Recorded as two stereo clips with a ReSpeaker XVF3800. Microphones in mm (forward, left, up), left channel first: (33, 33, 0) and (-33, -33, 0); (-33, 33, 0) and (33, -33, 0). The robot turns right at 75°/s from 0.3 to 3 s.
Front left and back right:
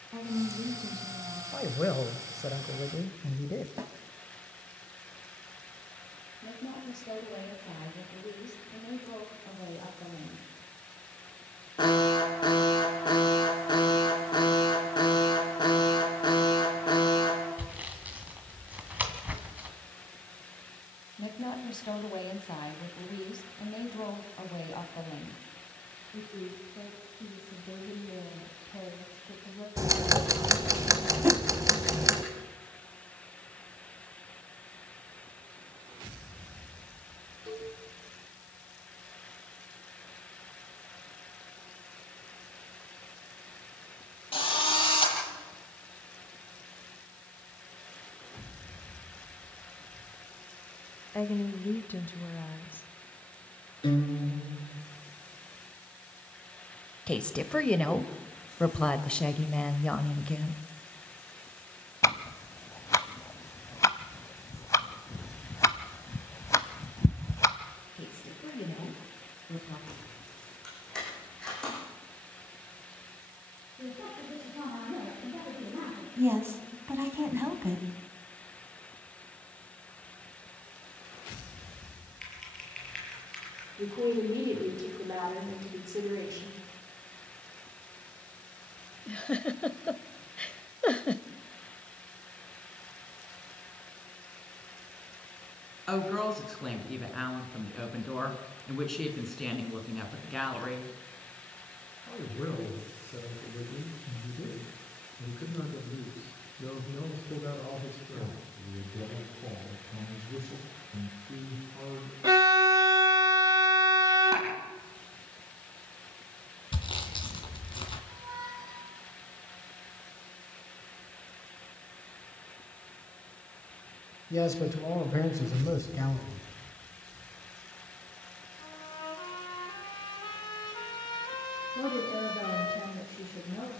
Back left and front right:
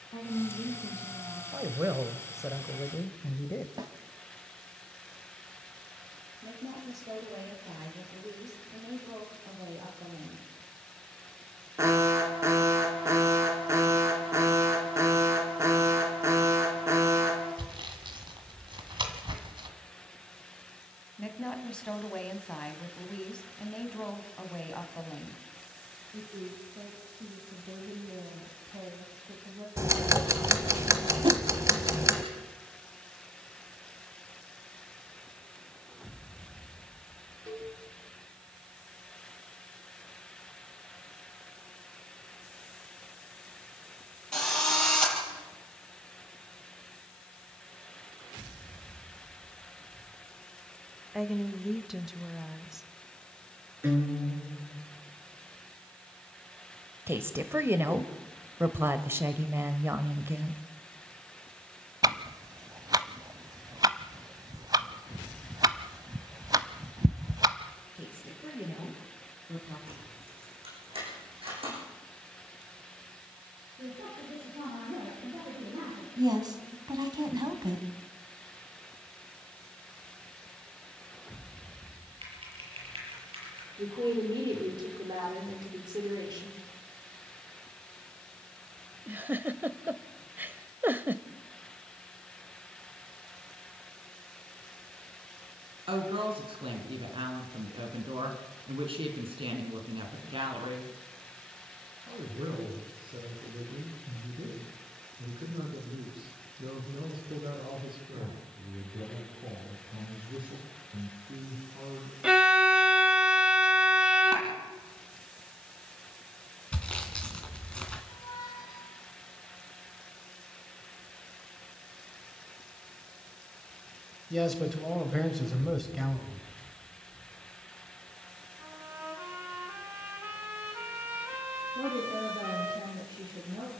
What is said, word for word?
I can read something now. I will, said Uncle Wiggily, and he did. McNutt stowed away a tag at the least, and they drove away up the lane. McNutt was stowed away inside with Louise, and they drove away up the lane. Ricky heads to the suburban mail place to deliver the Agony leaped into her eyes. Tastes different, you know, replied the Shaggy Man, yawning again. Tastes different, you know, replied. The effect of this upon our milk is rather dramatic. Yes, but I can't help it. The Queen immediately took the matter into consideration. Oh, girls, exclaimed Eva Allen from the open door, in which she had been standing looking up at the gallery. I will, said Uncle Wiggily, and he did. When he could not get loose, Nose Nose pulled out all his strength, blew a double call upon his whistle, and three hard Yes, but to all appearances, a most gallant one. Nor did Arabella intend that she should note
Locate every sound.
0.1 s a woman speaking: 160° left, 3.5 m; by 1.4 s 115° right, 3.5 m
1.5 s a man speaking: 25° right, 1.0 m; by 3.7 s 85° left, 1.0 m
3.8 s a snare drum: 85° right, 1.2 m
6.4 s a woman speaking: 5° left, 6 m
11.8 s an alarm: 15° left, 2 m
17.6 s sawing: 65° right, 2 m
21.2 s a woman speaking: 55° left, 2.5 m
26.1 s a woman speaking: 10° right, 2.5 m
29.8 s ticking: 95° right, 1.3 m
31.2 s a whoosh: 75° right, 0.6 m
37.5 s a cowbell: 100° right, 4.5 m
44.3 s a drill: 50° left, 6 m
51.1 s a woman speaking: 35° left, 0.9 m
53.8 s a guitar: 20° left, 5.5 m
57.1 s a woman speaking: 20° right, 1.0 m
62.0 s ticking: 5° right, 0.7 m
68.0 s a woman speaking: 25° left, 6.5 m
69.9 s keys jangling: 35° right, 9 m
73.8 s a woman speaking: 65° right, 8.5 m
76.2 s a woman speaking: 75° right, 2.5 m
82.2 s typing on a keyboard: 35° right, 7 m
83.8 s a woman speaking: 80° right, 7 m
89.1 s a giggle: 10° right, 0.7 m
95.9 s a woman speaking: 40° right, 3.5 m
102.1 s a man speaking: 15° right, 4.5 m
108.1 s a man speaking: 75° right, 5 m
112.2 s a violin: 120° right, 1.0 m
114.3 s a clap: 85° right, 6 m
116.7 s sawing: 55° left, 2.5 m
118.1 s a squeak: straight behind, 1.7 m
124.3 s a man speaking: 50° left, 1.8 m
128.6 s a trumpet: 20° left, 4 m
131.8 s a woman speaking: 10° right, 6 m